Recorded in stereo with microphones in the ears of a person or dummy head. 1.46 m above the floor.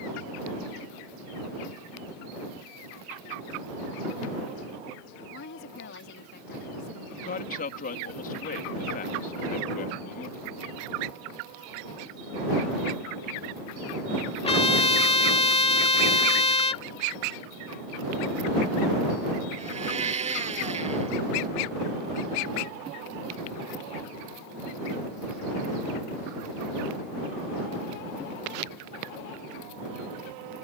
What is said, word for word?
He caught himself drawing almost away from the facts and questioning you.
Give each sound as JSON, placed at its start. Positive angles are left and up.
{"t": 5.3, "sound": "a woman speaking", "side_deg": 70}
{"t": 7.1, "sound": "a man speaking", "side_deg": 50}
{"t": 14.4, "sound": "a trumpet", "side_deg": 35}
{"t": 19.6, "sound": "a blender", "side_deg": -30}